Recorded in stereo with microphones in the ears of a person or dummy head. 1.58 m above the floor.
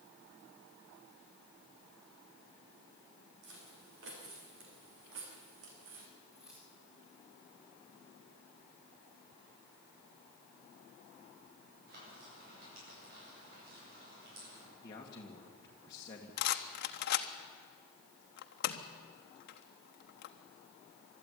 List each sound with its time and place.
3.4 s footsteps: 60° right (ahead or behind), 4 m; by 6.1 s 70° right (ahead or behind), 5 m
6.3 s keys jangling: centre (ahead or behind), 7.5 m
11.9 s frying: 55° right (ahead or behind), 9 m
14.8 s a man speaking: 20° left (ahead or behind), 1.9 m
16.4 s a rattle: 60° left (ahead or behind), 1.1 m